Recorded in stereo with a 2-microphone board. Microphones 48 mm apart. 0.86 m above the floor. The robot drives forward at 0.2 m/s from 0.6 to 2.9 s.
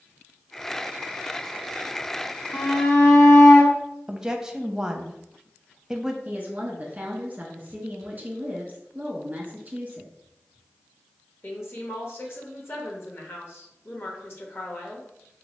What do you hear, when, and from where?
2.5 s a shout: 70° left (ahead or behind), 1.2 m
4.1 s a woman speaking: 10° right (ahead or behind), 0.5 m
6.2 s a woman speaking: 30° right (ahead or behind), 1.0 m
11.4 s a woman speaking: 55° left (ahead or behind), 1.1 m